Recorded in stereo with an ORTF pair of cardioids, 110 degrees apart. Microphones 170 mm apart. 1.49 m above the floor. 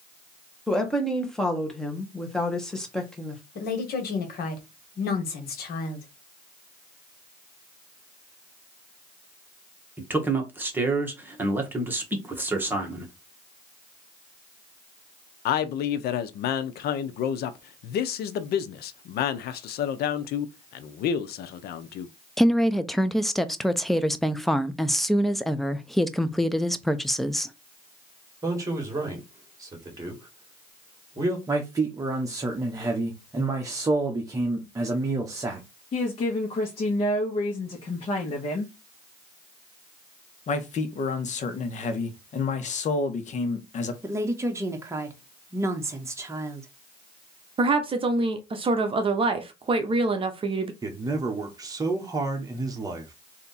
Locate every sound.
0.7 s a woman speaking: 5° left, 1.5 m
3.5 s a woman speaking: 65° left, 1.6 m
10.0 s a man speaking: 10° right, 1.6 m
15.4 s a man speaking: 70° left, 0.7 m
22.4 s a woman speaking: straight ahead, 0.6 m
28.4 s a man speaking: 20° right, 2 m
31.5 s a man speaking: 20° right, 1.0 m
35.9 s a woman speaking: 40° left, 1.3 m
40.5 s a man speaking: 45° left, 1.1 m
44.0 s a woman speaking: 15° right, 1.2 m
47.6 s a woman speaking: 30° right, 0.9 m
50.8 s a man speaking: 20° right, 1.2 m